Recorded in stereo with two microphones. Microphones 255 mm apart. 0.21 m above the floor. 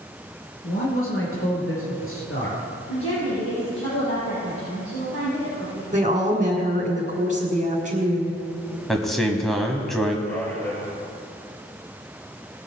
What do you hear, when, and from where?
0.6 s a man speaking: 55° left (ahead or behind), 3.5 m
2.9 s a woman speaking: 60° left (ahead or behind), 4.5 m
5.9 s a woman speaking: 30° right (ahead or behind), 2 m
8.9 s a man speaking: centre (ahead or behind), 1.1 m
10.3 s a man speaking: 5° left (ahead or behind), 4 m